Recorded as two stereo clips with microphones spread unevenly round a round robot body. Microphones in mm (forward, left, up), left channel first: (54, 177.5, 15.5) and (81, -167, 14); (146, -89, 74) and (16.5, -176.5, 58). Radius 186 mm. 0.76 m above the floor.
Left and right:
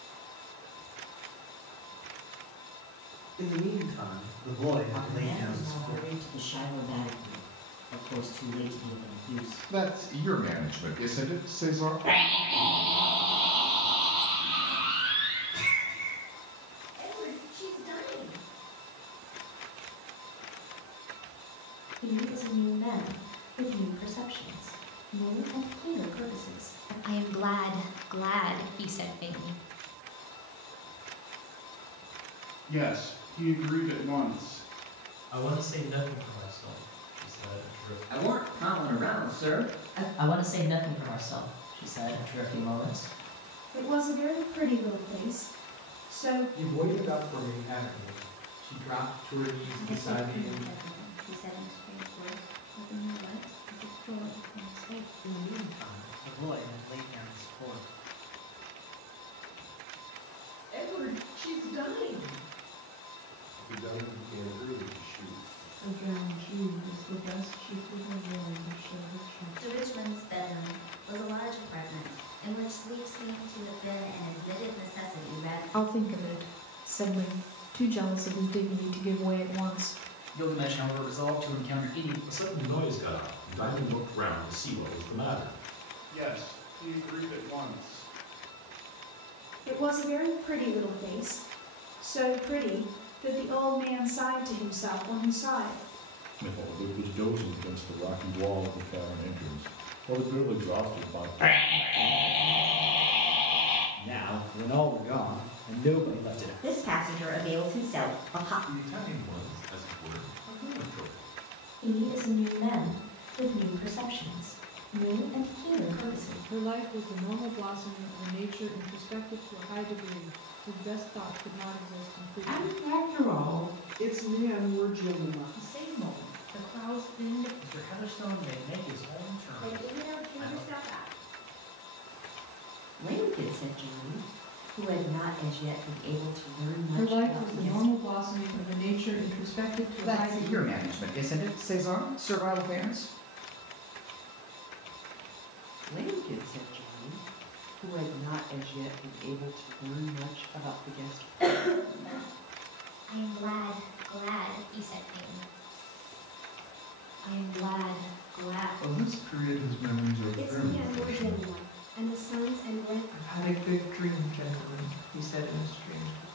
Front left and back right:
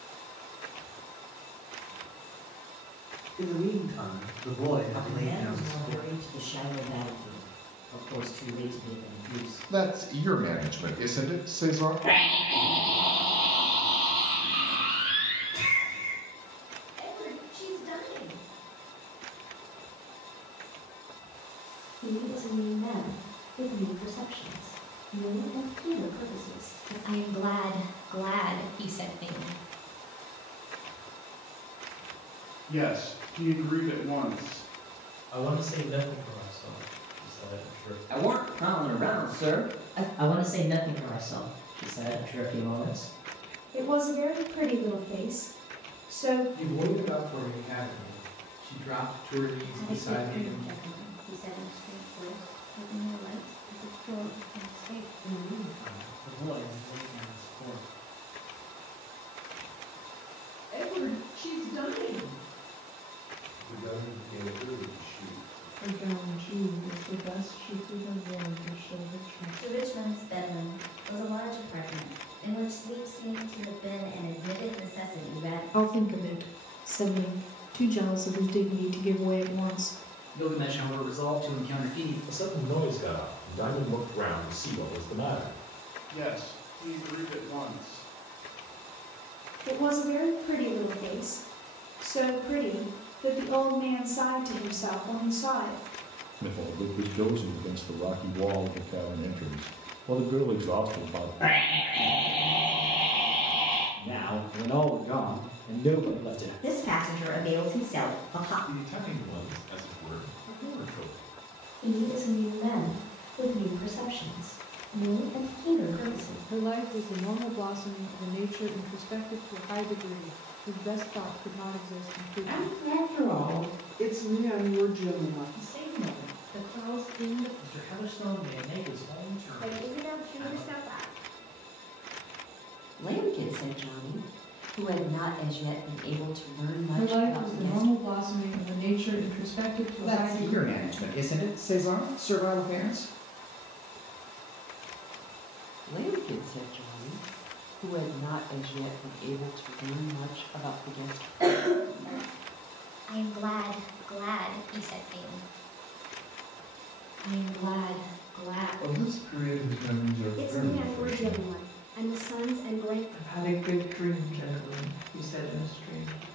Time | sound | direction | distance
3.4 | a man speaking | 35° right | 1.9 m
4.9 | a man speaking | 70° left | 2.5 m
9.7 | a man speaking | 150° right | 0.7 m
12.0 | a scream | 20° right | 1.8 m
17.0 | a woman speaking | 30° left | 2.5 m
22.0 | a woman speaking | 80° left | 1.1 m
27.0 | a woman speaking | 75° left | 0.6 m
32.7 | a man speaking | 60° left | 1.6 m
35.3 | a man speaking | 85° left | 1.5 m
38.1 | a man speaking | 135° right | 1.0 m
40.2 | a man speaking | 125° left | 0.9 m
43.7 | a woman speaking | 125° right | 0.9 m
46.5 | a man speaking | 20° left | 1.5 m
49.6 | a woman speaking | 125° left | 0.6 m
55.2 | a man speaking | 80° left | 0.7 m
60.7 | a woman speaking | 30° right | 1.7 m
63.6 | a man speaking | 10° right | 2.5 m
65.8 | a woman speaking | 65° right | 1.5 m
69.6 | a woman speaking | 45° left | 2.5 m
75.7 | a woman speaking | 10° left | 0.9 m
80.3 | a man speaking | 75° left | 1.5 m
82.3 | a man speaking | 50° left | 2 m
86.1 | a man speaking | 15° right | 1.8 m
89.7 | a woman speaking | 20° right | 2 m
96.4 | a man speaking | 135° right | 0.5 m
101.4 | a scream | 95° left | 0.7 m
104.0 | a man speaking | 60° left | 0.7 m
106.6 | a woman speaking | straight ahead | 1.1 m
108.7 | a man speaking | 10° right | 1.4 m
111.8 | a woman speaking | 35° left | 2.5 m
116.5 | a woman speaking | 30° right | 0.7 m
122.5 | a woman speaking | 70° left | 1.5 m
124.0 | a woman speaking | 55° right | 2 m
125.5 | a woman speaking | straight behind | 0.9 m
127.6 | a man speaking | 25° left | 1.1 m
129.6 | a woman speaking | 100° right | 0.9 m
133.0 | a woman speaking | 25° right | 1.2 m
137.0 | a woman speaking | 175° left | 1.0 m
140.0 | a man speaking | 10° left | 0.6 m
145.9 | a woman speaking | 25° right | 0.9 m
151.4 | a cough | straight behind | 0.6 m
153.1 | a woman speaking | 60° right | 1.4 m
157.2 | a woman speaking | 70° left | 1.9 m
158.8 | a man speaking | 55° left | 1.3 m
160.4 | a woman speaking | 130° right | 0.8 m
163.1 | a woman speaking | 60° left | 1.2 m